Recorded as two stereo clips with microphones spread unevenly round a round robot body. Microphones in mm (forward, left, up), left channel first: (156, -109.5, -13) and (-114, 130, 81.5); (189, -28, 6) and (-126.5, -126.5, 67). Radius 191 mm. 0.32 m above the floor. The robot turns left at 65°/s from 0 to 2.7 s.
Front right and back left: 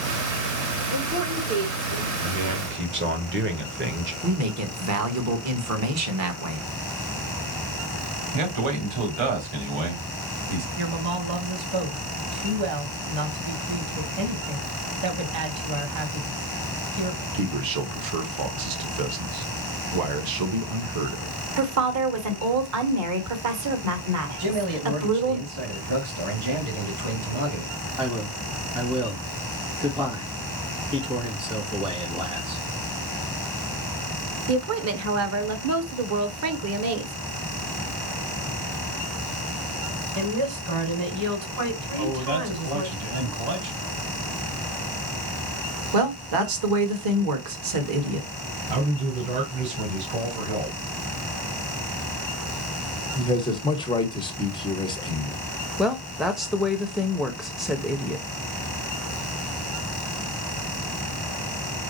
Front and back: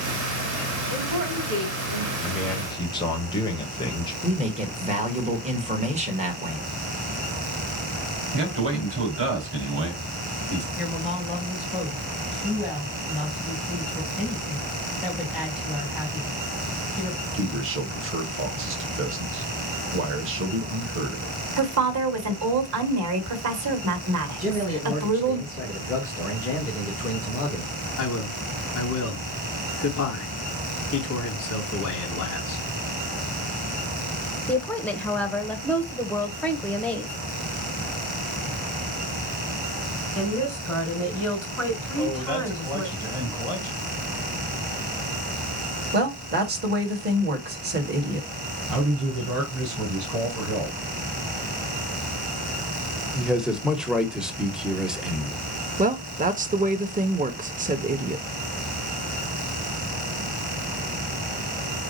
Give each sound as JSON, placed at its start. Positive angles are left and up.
{"t": 0.9, "sound": "a woman speaking", "azimuth_deg": -130, "distance_m": 3.5}
{"t": 2.2, "sound": "a man speaking", "azimuth_deg": 105, "distance_m": 1.5}
{"t": 4.2, "sound": "a man speaking", "azimuth_deg": 130, "distance_m": 1.4}
{"t": 8.3, "sound": "a man speaking", "azimuth_deg": 140, "distance_m": 2.5}
{"t": 10.8, "sound": "a woman speaking", "azimuth_deg": 105, "distance_m": 3.0}
{"t": 17.3, "sound": "a man speaking", "azimuth_deg": 150, "distance_m": 1.1}
{"t": 21.6, "sound": "a woman speaking", "azimuth_deg": 180, "distance_m": 1.7}
{"t": 24.4, "sound": "a man speaking", "azimuth_deg": 90, "distance_m": 3.0}
{"t": 28.0, "sound": "a man speaking", "azimuth_deg": 55, "distance_m": 2.0}
{"t": 34.5, "sound": "a woman speaking", "azimuth_deg": 90, "distance_m": 1.1}
{"t": 40.1, "sound": "a woman speaking", "azimuth_deg": 95, "distance_m": 4.0}
{"t": 42.0, "sound": "a man speaking", "azimuth_deg": 110, "distance_m": 3.5}
{"t": 45.9, "sound": "a woman speaking", "azimuth_deg": 135, "distance_m": 1.7}
{"t": 48.7, "sound": "a man speaking", "azimuth_deg": 155, "distance_m": 3.0}
{"t": 53.1, "sound": "a man speaking", "azimuth_deg": -55, "distance_m": 1.2}
{"t": 55.8, "sound": "a woman speaking", "azimuth_deg": -100, "distance_m": 0.9}